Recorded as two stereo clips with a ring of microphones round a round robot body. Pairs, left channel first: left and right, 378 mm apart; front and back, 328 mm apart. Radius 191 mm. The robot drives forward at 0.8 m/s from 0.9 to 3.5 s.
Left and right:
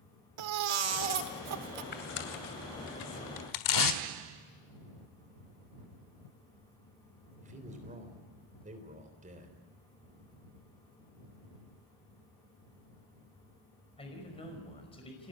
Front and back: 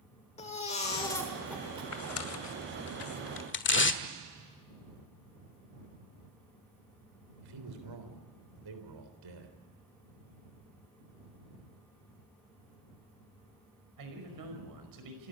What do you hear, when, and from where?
0.4 s a baby crying: 75° right, 1.4 m; by 1.8 s 105° right, 1.4 m
1.9 s tearing paper: 30° left, 2.5 m; by 4.0 s 55° left, 1.5 m
7.4 s a man speaking: 160° right, 3.5 m
14.0 s a man speaking: 165° left, 5 m